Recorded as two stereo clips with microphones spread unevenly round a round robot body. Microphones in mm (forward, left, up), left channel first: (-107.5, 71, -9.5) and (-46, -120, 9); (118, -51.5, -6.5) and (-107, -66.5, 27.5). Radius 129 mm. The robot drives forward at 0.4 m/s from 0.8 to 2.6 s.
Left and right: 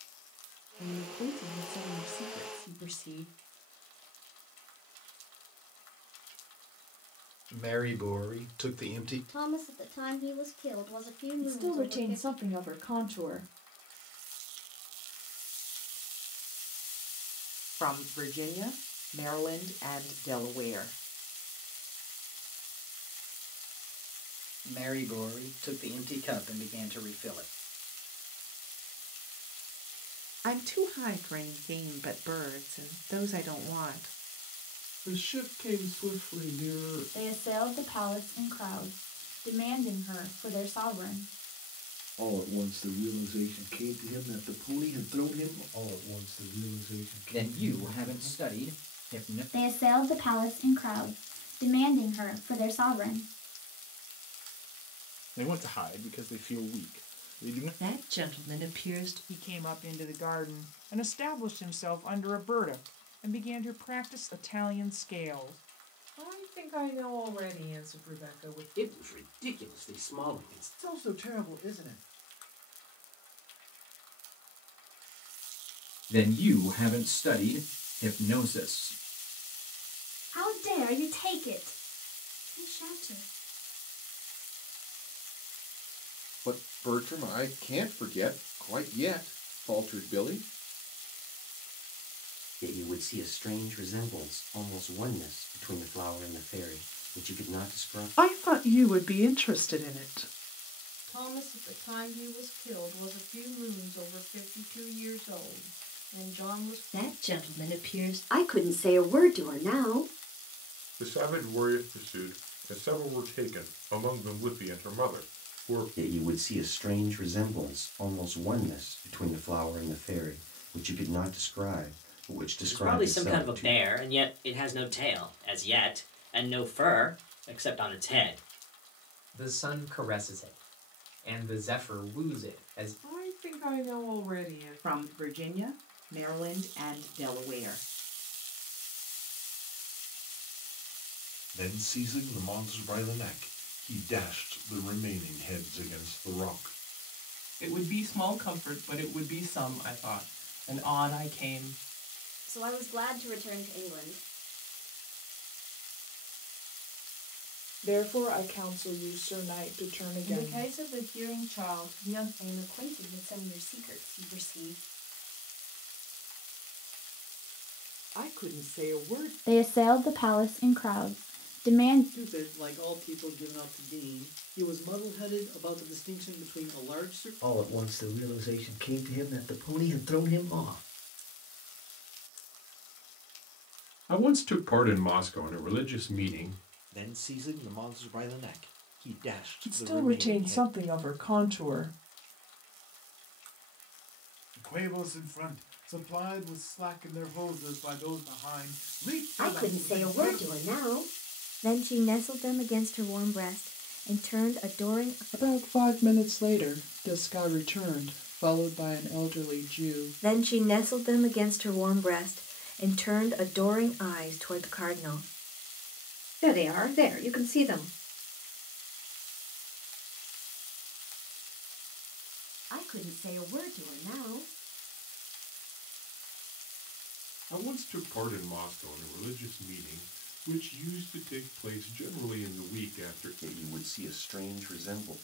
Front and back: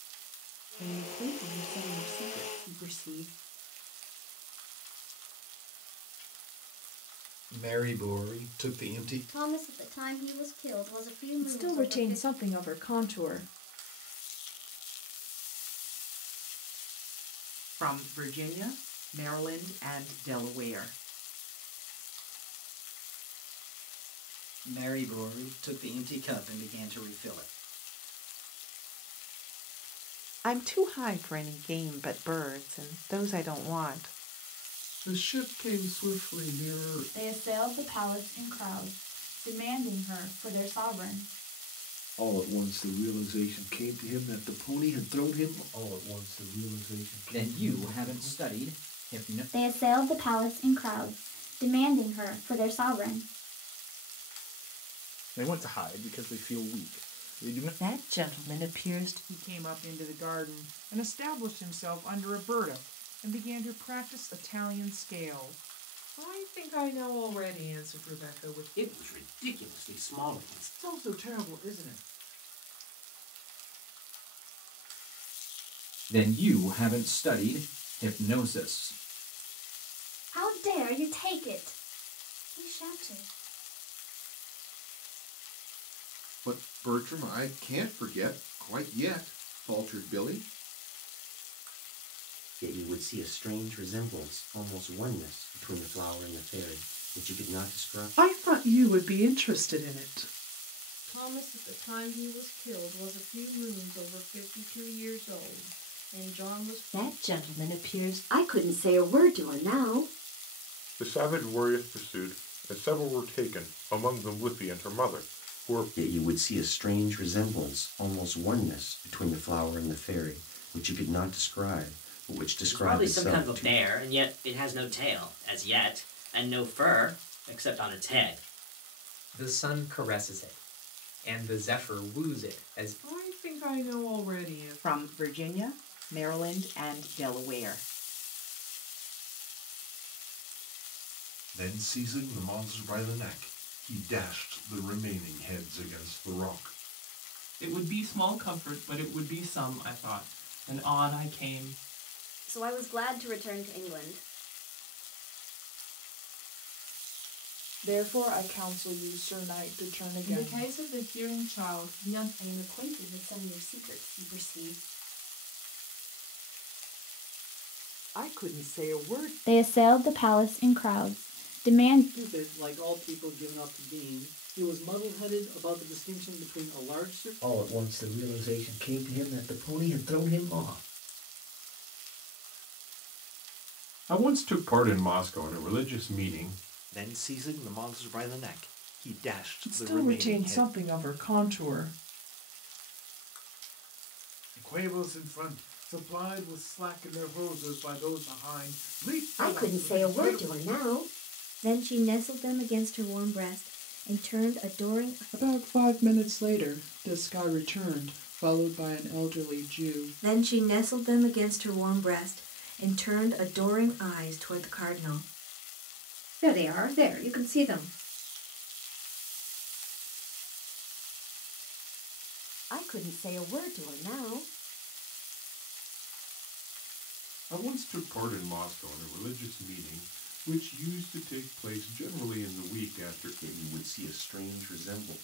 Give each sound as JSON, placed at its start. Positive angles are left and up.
{"t": 0.8, "sound": "a woman speaking", "azimuth_deg": 80, "distance_m": 1.1}
{"t": 7.5, "sound": "a man speaking", "azimuth_deg": -160, "distance_m": 1.1}
{"t": 9.3, "sound": "a woman speaking", "azimuth_deg": 45, "distance_m": 1.4}
{"t": 11.4, "sound": "a woman speaking", "azimuth_deg": -5, "distance_m": 0.9}
{"t": 17.8, "sound": "a woman speaking", "azimuth_deg": 165, "distance_m": 1.0}
{"t": 24.6, "sound": "a man speaking", "azimuth_deg": -175, "distance_m": 1.2}
{"t": 30.4, "sound": "a woman speaking", "azimuth_deg": -85, "distance_m": 0.6}
{"t": 35.0, "sound": "a woman speaking", "azimuth_deg": 15, "distance_m": 1.3}
{"t": 37.1, "sound": "a woman speaking", "azimuth_deg": 160, "distance_m": 1.9}
{"t": 42.2, "sound": "a man speaking", "azimuth_deg": -20, "distance_m": 0.8}
{"t": 45.7, "sound": "a man speaking", "azimuth_deg": 95, "distance_m": 1.7}
{"t": 47.3, "sound": "a man speaking", "azimuth_deg": 80, "distance_m": 0.9}
{"t": 49.5, "sound": "a woman speaking", "azimuth_deg": 90, "distance_m": 1.4}
{"t": 55.4, "sound": "a man speaking", "azimuth_deg": 65, "distance_m": 0.6}
{"t": 57.8, "sound": "a woman speaking", "azimuth_deg": -95, "distance_m": 0.8}
{"t": 59.3, "sound": "a woman speaking", "azimuth_deg": 135, "distance_m": 0.6}
{"t": 66.2, "sound": "a woman speaking", "azimuth_deg": 10, "distance_m": 1.3}
{"t": 68.8, "sound": "a man speaking", "azimuth_deg": 45, "distance_m": 1.6}
{"t": 70.8, "sound": "a man speaking", "azimuth_deg": 125, "distance_m": 1.8}
{"t": 76.1, "sound": "a man speaking", "azimuth_deg": 90, "distance_m": 1.1}
{"t": 80.3, "sound": "a woman speaking", "azimuth_deg": 85, "distance_m": 1.6}
{"t": 86.5, "sound": "a man speaking", "azimuth_deg": 165, "distance_m": 0.9}
{"t": 92.6, "sound": "a man speaking", "azimuth_deg": 135, "distance_m": 2.0}
{"t": 98.2, "sound": "a woman speaking", "azimuth_deg": 175, "distance_m": 0.7}
{"t": 101.1, "sound": "a woman speaking", "azimuth_deg": 135, "distance_m": 2.0}
{"t": 106.9, "sound": "a woman speaking", "azimuth_deg": 75, "distance_m": 1.2}
{"t": 108.3, "sound": "a woman speaking", "azimuth_deg": -165, "distance_m": 1.7}
{"t": 111.0, "sound": "a man speaking", "azimuth_deg": -70, "distance_m": 0.8}
{"t": 116.0, "sound": "a man speaking", "azimuth_deg": -10, "distance_m": 1.3}
{"t": 122.7, "sound": "a man speaking", "azimuth_deg": 155, "distance_m": 1.7}
{"t": 129.3, "sound": "a man speaking", "azimuth_deg": 5, "distance_m": 1.5}
{"t": 133.0, "sound": "a woman speaking", "azimuth_deg": 30, "distance_m": 1.7}
{"t": 134.8, "sound": "a woman speaking", "azimuth_deg": -20, "distance_m": 0.8}
{"t": 141.5, "sound": "a man speaking", "azimuth_deg": 160, "distance_m": 1.8}
{"t": 147.6, "sound": "a woman speaking", "azimuth_deg": 130, "distance_m": 2.0}
{"t": 152.5, "sound": "a woman speaking", "azimuth_deg": -50, "distance_m": 0.9}
{"t": 157.8, "sound": "a woman speaking", "azimuth_deg": 155, "distance_m": 1.5}
{"t": 160.2, "sound": "a woman speaking", "azimuth_deg": 30, "distance_m": 1.6}
{"t": 162.4, "sound": "a woman speaking", "azimuth_deg": 115, "distance_m": 2.0}
{"t": 168.2, "sound": "a woman speaking", "azimuth_deg": -95, "distance_m": 0.7}
{"t": 169.5, "sound": "a woman speaking", "azimuth_deg": 45, "distance_m": 0.5}
{"t": 172.1, "sound": "a man speaking", "azimuth_deg": 125, "distance_m": 1.7}
{"t": 177.4, "sound": "a man speaking", "azimuth_deg": 125, "distance_m": 2.0}
{"t": 184.1, "sound": "a man speaking", "azimuth_deg": 95, "distance_m": 1.2}
{"t": 186.9, "sound": "a man speaking", "azimuth_deg": -70, "distance_m": 0.8}
{"t": 189.7, "sound": "a woman speaking", "azimuth_deg": -135, "distance_m": 1.0}
{"t": 194.6, "sound": "a man speaking", "azimuth_deg": 115, "distance_m": 1.4}
{"t": 199.4, "sound": "a woman speaking", "azimuth_deg": 70, "distance_m": 1.6}
{"t": 201.6, "sound": "a woman speaking", "azimuth_deg": 155, "distance_m": 0.6}
{"t": 205.3, "sound": "a woman speaking", "azimuth_deg": 135, "distance_m": 0.8}
{"t": 210.2, "sound": "a woman speaking", "azimuth_deg": -175, "distance_m": 1.1}
{"t": 216.4, "sound": "a woman speaking", "azimuth_deg": 135, "distance_m": 1.7}
{"t": 222.7, "sound": "a woman speaking", "azimuth_deg": -65, "distance_m": 0.9}
{"t": 227.5, "sound": "a man speaking", "azimuth_deg": 70, "distance_m": 1.5}
{"t": 233.4, "sound": "a man speaking", "azimuth_deg": -165, "distance_m": 1.3}